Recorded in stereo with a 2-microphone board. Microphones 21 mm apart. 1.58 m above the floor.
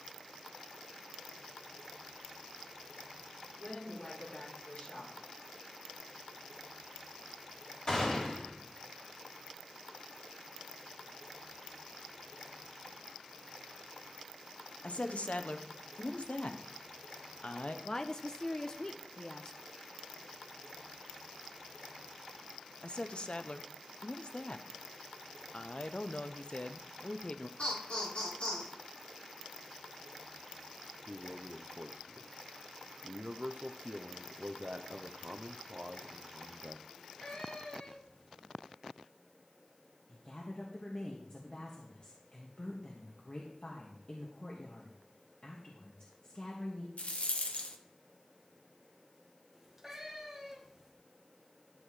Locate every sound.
3.6 s a woman speaking: 65° left (ahead or behind), 6 m
7.9 s a gunshot: 40° left (ahead or behind), 5.5 m
14.8 s a woman speaking: 75° left (ahead or behind), 0.9 m
17.9 s a woman speaking: 30° left (ahead or behind), 0.6 m
22.8 s a woman speaking: 50° left (ahead or behind), 0.6 m
27.6 s laughter: 60° left (ahead or behind), 5 m
31.1 s a man speaking: 80° right, 0.7 m
36.9 s a cat meowing: 55° left (ahead or behind), 6 m
40.1 s a woman speaking: 50° left (ahead or behind), 1.8 m
47.0 s a rattle: 70° left (ahead or behind), 1.0 m
49.5 s a cat meowing: 10° right (ahead or behind), 3 m